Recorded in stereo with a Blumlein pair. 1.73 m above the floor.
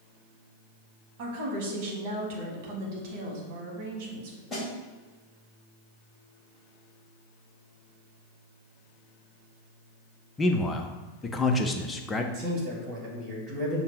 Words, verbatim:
Our conversation now turned upon the details of our arrangements. Meanwhile, the consciousness grad- It seems, therefore, that we are driven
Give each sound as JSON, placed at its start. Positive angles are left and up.
{"t": 1.2, "sound": "a woman speaking", "azimuth_deg": -45, "distance_m": 1.2}
{"t": 4.5, "sound": "a snare drum", "azimuth_deg": 10, "distance_m": 1.8}
{"t": 10.4, "sound": "a man speaking", "azimuth_deg": 15, "distance_m": 0.5}
{"t": 12.3, "sound": "a man speaking", "azimuth_deg": -35, "distance_m": 1.5}